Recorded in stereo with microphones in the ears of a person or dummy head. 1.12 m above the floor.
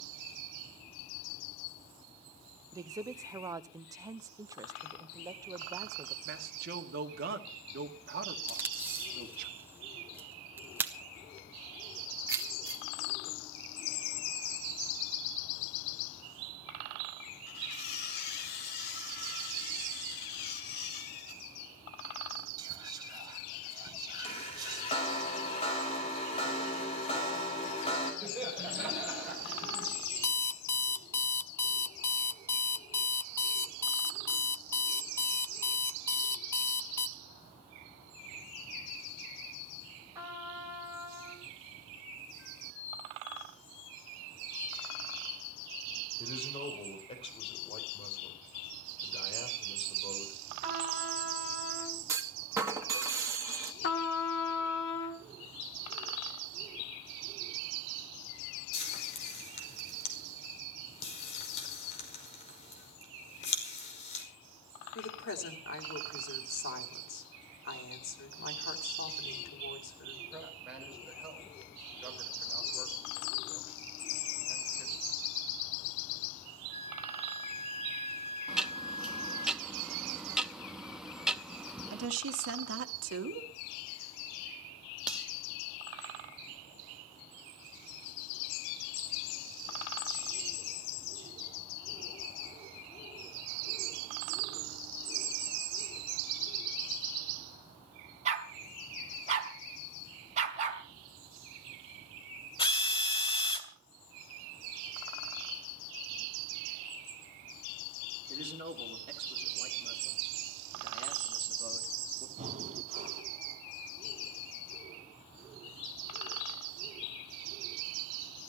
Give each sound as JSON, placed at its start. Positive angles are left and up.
{"t": 2.7, "sound": "a woman speaking", "side_deg": -20, "distance_m": 0.7}
{"t": 6.2, "sound": "a man speaking", "side_deg": -60, "distance_m": 1.8}
{"t": 8.5, "sound": "tape being pulled", "side_deg": -10, "distance_m": 0.9}
{"t": 12.3, "sound": "keys jangling", "side_deg": -15, "distance_m": 3.0}
{"t": 17.5, "sound": "cutlery clinking", "side_deg": 65, "distance_m": 2.5}
{"t": 22.6, "sound": "whispering", "side_deg": -25, "distance_m": 3.0}
{"t": 24.2, "sound": "a chime", "side_deg": 35, "distance_m": 5.0}
{"t": 28.2, "sound": "laughter", "side_deg": -10, "distance_m": 5.5}
{"t": 30.2, "sound": "an alarm clock", "side_deg": 20, "distance_m": 0.6}
{"t": 40.1, "sound": "a trumpet", "side_deg": -20, "distance_m": 6.5}
{"t": 42.4, "sound": "a squeak", "side_deg": 80, "distance_m": 2.5}
{"t": 46.2, "sound": "a man speaking", "side_deg": 35, "distance_m": 4.0}
{"t": 50.6, "sound": "a trumpet", "side_deg": -40, "distance_m": 5.5}
{"t": 52.1, "sound": "a clunk", "side_deg": -15, "distance_m": 1.4}
{"t": 53.8, "sound": "a trumpet", "side_deg": 70, "distance_m": 1.6}
{"t": 58.7, "sound": "frying", "side_deg": 40, "distance_m": 5.0}
{"t": 65.0, "sound": "a woman speaking", "side_deg": 80, "distance_m": 2.5}
{"t": 70.3, "sound": "a man speaking", "side_deg": -5, "distance_m": 6.0}
{"t": 76.7, "sound": "a flute", "side_deg": 70, "distance_m": 4.5}
{"t": 78.5, "sound": "ticking", "side_deg": -5, "distance_m": 0.7}
{"t": 81.9, "sound": "a woman speaking", "side_deg": -80, "distance_m": 1.6}
{"t": 85.1, "sound": "cutlery clinking", "side_deg": -5, "distance_m": 0.8}
{"t": 98.2, "sound": "a dog barking", "side_deg": -40, "distance_m": 2.0}
{"t": 102.6, "sound": "a drill", "side_deg": 35, "distance_m": 1.7}
{"t": 108.3, "sound": "a man speaking", "side_deg": -35, "distance_m": 3.5}
{"t": 112.4, "sound": "breathing", "side_deg": -40, "distance_m": 1.3}